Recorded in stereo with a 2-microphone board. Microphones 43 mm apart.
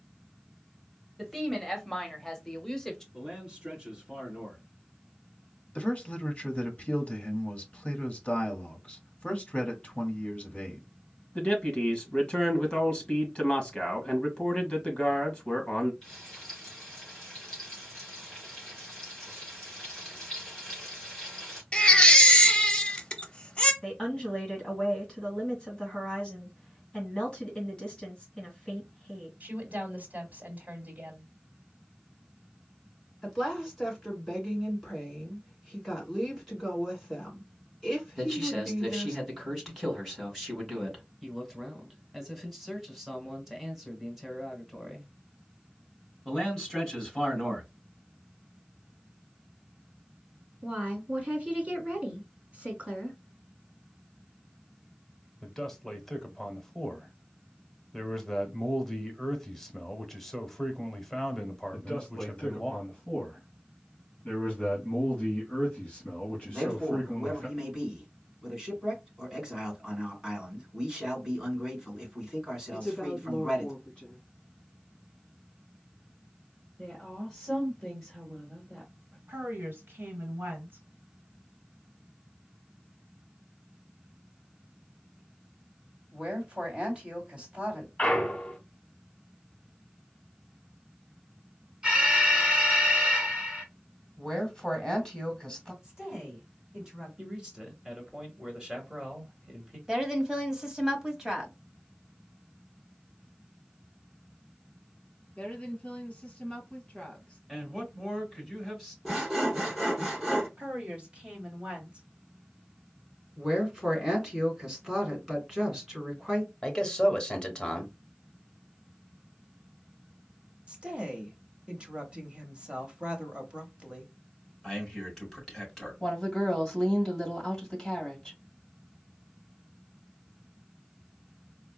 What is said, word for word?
The theme in F minor has the elusive... The land stretches far north. The first literature that appealed to him was Plato's Dialogues, first read at twenty years of age. The deputies returned with all speed to Moscow and reported that the guards were on... They undulated away to the limits of the horizon and melted in the distance in a faint haze. She went down the steps and turned again. At last, after begging and praying, he got leave to go with them. If then she says that if she had the courage to kill herself, she would do it. He looked round, as if in search of someone to answer the interrogatory. The land stretches far north. Why, what have you to get ready? Said Clara. The dust lay thick upon the floor. There was that moldy, earthy smell which is so frequently found in apartments which have been long on the floor. There was that moldy, earthy smell which is Therefore, so frequently wherever he may be, whether shipwrecked or exiled on our island, we shall be ungrateful if we think ourselves freed from Lord gratitude. Warburton. There are some things, however, that couriers came and went. Wherefore Antiochus thought it. Wherefore Antiochus thought. Stay. Interrupt. He reached it at a point where the chaparral had peaked. Better than filling the system up with trout. Better than filling the system up with drugs. And what more could you have? Couriers came and went. Wherefore Antiochus thought it but just to requite. I guess so, assented Tom. Stay, interrupting himself rather abruptly. I am here to protect her. One of the girls leaned a little out of the carriage.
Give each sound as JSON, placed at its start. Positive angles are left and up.
{"t": 1.2, "sound": "a woman speaking", "side_deg": 0, "distance_m": 1.0}
{"t": 3.1, "sound": "a man speaking", "side_deg": -10, "distance_m": 2.5}
{"t": 5.8, "sound": "a man speaking", "side_deg": 30, "distance_m": 1.0}
{"t": 11.3, "sound": "a man speaking", "side_deg": 20, "distance_m": 1.8}
{"t": 16.0, "sound": "frying", "side_deg": 15, "distance_m": 2.5}
{"t": 21.7, "sound": "a baby crying", "side_deg": 25, "distance_m": 0.6}
{"t": 23.8, "sound": "a woman speaking", "side_deg": 20, "distance_m": 2.0}
{"t": 29.4, "sound": "a woman speaking", "side_deg": -35, "distance_m": 1.8}
{"t": 33.2, "sound": "a woman speaking", "side_deg": 0, "distance_m": 3.0}
{"t": 38.2, "sound": "a man speaking", "side_deg": 0, "distance_m": 1.9}
{"t": 41.2, "sound": "a man speaking", "side_deg": 0, "distance_m": 1.3}
{"t": 46.2, "sound": "a man speaking", "side_deg": 10, "distance_m": 2.5}
{"t": 50.6, "sound": "a woman speaking", "side_deg": -25, "distance_m": 1.6}
{"t": 55.4, "sound": "a man speaking", "side_deg": 10, "distance_m": 1.0}
{"t": 61.7, "sound": "a man speaking", "side_deg": 20, "distance_m": 1.8}
{"t": 66.5, "sound": "a man speaking", "side_deg": -15, "distance_m": 2.0}
{"t": 72.7, "sound": "a woman speaking", "side_deg": 20, "distance_m": 2.5}
{"t": 76.8, "sound": "a woman speaking", "side_deg": 5, "distance_m": 1.5}
{"t": 79.3, "sound": "a woman speaking", "side_deg": -55, "distance_m": 1.5}
{"t": 86.1, "sound": "a woman speaking", "side_deg": -25, "distance_m": 1.8}
{"t": 88.0, "sound": "a clunk", "side_deg": 30, "distance_m": 1.0}
{"t": 91.8, "sound": "an alarm", "side_deg": -20, "distance_m": 2.5}
{"t": 94.2, "sound": "a woman speaking", "side_deg": 5, "distance_m": 1.5}
{"t": 95.8, "sound": "a woman speaking", "side_deg": -15, "distance_m": 2.5}
{"t": 97.2, "sound": "a man speaking", "side_deg": -15, "distance_m": 1.5}
{"t": 99.9, "sound": "a woman speaking", "side_deg": -15, "distance_m": 1.3}
{"t": 105.4, "sound": "a woman speaking", "side_deg": 25, "distance_m": 2.5}
{"t": 107.5, "sound": "a man speaking", "side_deg": 5, "distance_m": 2.5}
{"t": 109.0, "sound": "sawing", "side_deg": 0, "distance_m": 2.5}
{"t": 110.6, "sound": "a woman speaking", "side_deg": -25, "distance_m": 1.6}
{"t": 113.4, "sound": "a woman speaking", "side_deg": -10, "distance_m": 2.5}
{"t": 116.6, "sound": "a man speaking", "side_deg": 20, "distance_m": 0.9}
{"t": 120.7, "sound": "a woman speaking", "side_deg": -25, "distance_m": 1.0}
{"t": 124.6, "sound": "a man speaking", "side_deg": 5, "distance_m": 2.5}
{"t": 126.0, "sound": "a woman speaking", "side_deg": 15, "distance_m": 2.0}